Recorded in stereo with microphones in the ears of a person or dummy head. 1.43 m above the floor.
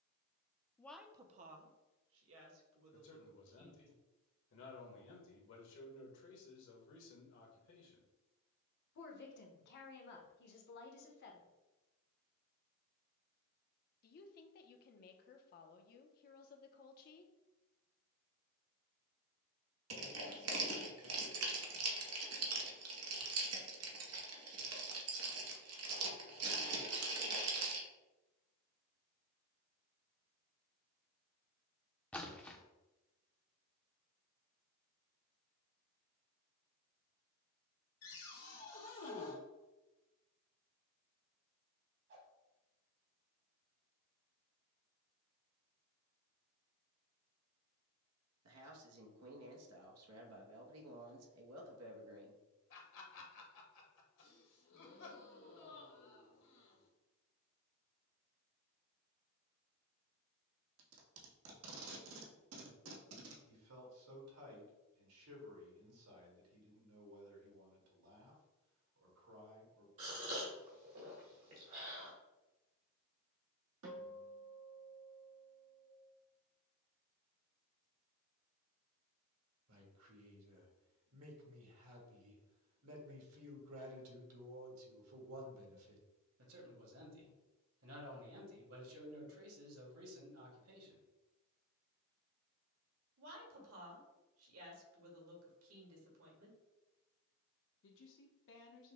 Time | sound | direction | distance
0.8 | a woman speaking | 25° left (ahead or behind) | 0.6 m
2.9 | a man speaking | 65° left (ahead or behind) | 1.5 m
8.9 | a woman speaking | 55° left (ahead or behind) | 1.1 m
14.0 | a woman speaking | 55° left (ahead or behind) | 0.8 m
19.9 | crushing | 75° right (ahead or behind) | 1.1 m
32.1 | a splash | 5° left (ahead or behind) | 0.7 m
38.0 | a cupboard door | 75° left (ahead or behind) | 2.0 m
42.1 | a whoosh | 50° right (ahead or behind) | 1.8 m
48.5 | a man speaking | 75° right (ahead or behind) | 0.9 m
52.7 | laughter | 70° left (ahead or behind) | 1.7 m
54.2 | a gasp | 70° left (ahead or behind) | 2 m
60.8 | tape being pulled | 80° right | 1.3 m
63.5 | a man speaking | 85° right | 2.5 m
70.0 | a gasp | 40° right (ahead or behind) | 1.6 m
73.8 | a guitar | 70° right (ahead or behind) | 1.6 m
79.7 | a man speaking | 70° right (ahead or behind) | 2.0 m
86.4 | a man speaking | 65° right (ahead or behind) | 2.5 m
93.2 | a woman speaking | 75° right (ahead or behind) | 2 m
97.8 | a woman speaking | 65° left (ahead or behind) | 1.0 m